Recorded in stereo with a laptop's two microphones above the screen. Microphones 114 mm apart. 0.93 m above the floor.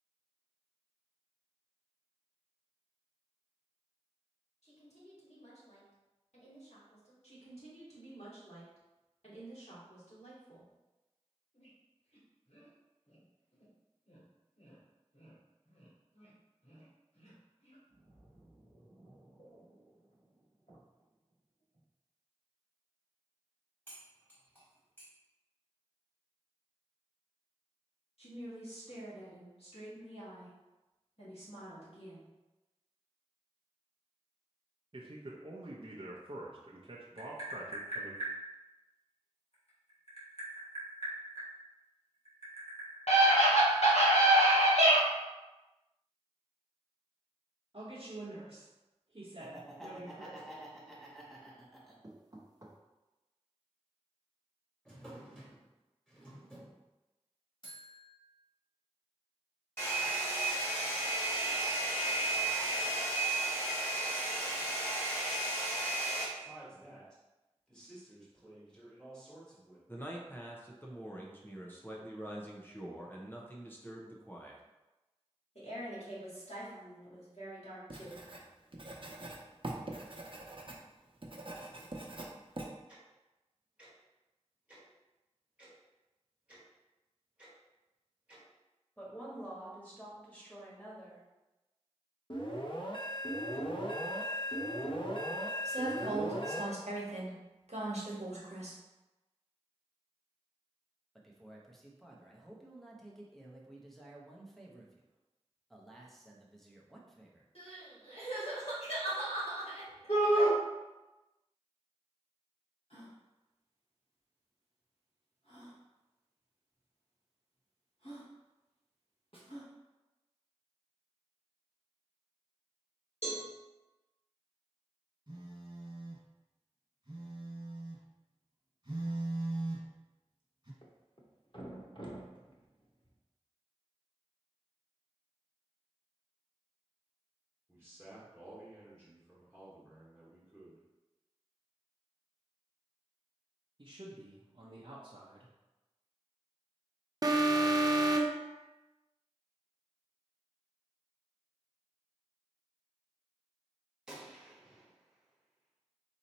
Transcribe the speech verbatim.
She continued to be much liked, and in the shop was del- She continued to be much liked, and in the shop was delightful. She merely stared at him straight in the eye. Then he smiled again. If he could only be there first and catch Bob Cratchit coming... I'll get you a nurse, he said, going forward. Besides that, the sisters plagued her in all sorts of ways. The night passed at the moorings near a slightly rising shore, and nothing disturbed the quiet. The air in the cave was stifling, and it was very dark, too. But one law does not destroy another. Serve cold, slice very thin, garnish with watercress. But before I proceed farther, I hope you will not take it ill if we desire one favor of you. Alas, said the vizier, what favor? We sapped all the energy from Aldebaran that we could. He should be on the outside.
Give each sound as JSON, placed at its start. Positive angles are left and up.
{"t": 4.6, "sound": "a woman speaking", "side_deg": 75, "distance_m": 1.7}
{"t": 7.2, "sound": "a woman speaking", "side_deg": 65, "distance_m": 2.0}
{"t": 11.5, "sound": "a squeak", "side_deg": 75, "distance_m": 1.8}
{"t": 17.9, "sound": "a splash", "side_deg": 60, "distance_m": 1.8}
{"t": 23.9, "sound": "cutlery clinking", "side_deg": 15, "distance_m": 1.3}
{"t": 28.2, "sound": "a woman speaking", "side_deg": 60, "distance_m": 1.4}
{"t": 34.9, "sound": "a man speaking", "side_deg": -50, "distance_m": 0.7}
{"t": 37.2, "sound": "tapping", "side_deg": 65, "distance_m": 1.7}
{"t": 43.1, "sound": "a scream", "side_deg": 70, "distance_m": 1.5}
{"t": 47.7, "sound": "a woman speaking", "side_deg": -50, "distance_m": 1.2}
{"t": 49.4, "sound": "laughter", "side_deg": 5, "distance_m": 1.7}
{"t": 52.0, "sound": "knocking", "side_deg": -35, "distance_m": 0.5}
{"t": 54.9, "sound": "a drawer", "side_deg": 5, "distance_m": 1.4}
{"t": 57.6, "sound": "a buzzer", "side_deg": 45, "distance_m": 1.6}
{"t": 59.8, "sound": "a hair dryer", "side_deg": 20, "distance_m": 2.5}
{"t": 66.4, "sound": "a man speaking", "side_deg": 5, "distance_m": 1.3}
{"t": 69.9, "sound": "a man speaking", "side_deg": 20, "distance_m": 0.6}
{"t": 75.5, "sound": "a woman speaking", "side_deg": 70, "distance_m": 1.9}
{"t": 77.9, "sound": "writing", "side_deg": -50, "distance_m": 0.7}
{"t": 82.9, "sound": "ticking", "side_deg": -10, "distance_m": 1.2}
{"t": 89.0, "sound": "a woman speaking", "side_deg": 15, "distance_m": 1.7}
{"t": 92.3, "sound": "an alarm", "side_deg": 45, "distance_m": 0.5}
{"t": 95.7, "sound": "a woman speaking", "side_deg": -75, "distance_m": 1.2}
{"t": 101.2, "sound": "a man speaking", "side_deg": 0, "distance_m": 0.6}
{"t": 107.5, "sound": "crying", "side_deg": 60, "distance_m": 1.7}
{"t": 110.1, "sound": "a shout", "side_deg": 60, "distance_m": 1.3}
{"t": 112.9, "sound": "a gasp", "side_deg": 60, "distance_m": 1.0}
{"t": 119.3, "sound": "a snare drum", "side_deg": 50, "distance_m": 1.2}
{"t": 123.2, "sound": "a cowbell", "side_deg": 70, "distance_m": 1.8}
{"t": 125.3, "sound": "a phone buzzing", "side_deg": -40, "distance_m": 1.3}
{"t": 130.8, "sound": "a thud", "side_deg": 45, "distance_m": 0.7}
{"t": 137.7, "sound": "a man speaking", "side_deg": 5, "distance_m": 1.4}
{"t": 143.8, "sound": "a man speaking", "side_deg": -45, "distance_m": 0.7}
{"t": 147.2, "sound": "an alarm", "side_deg": -35, "distance_m": 0.5}
{"t": 154.1, "sound": "a gunshot", "side_deg": -5, "distance_m": 1.2}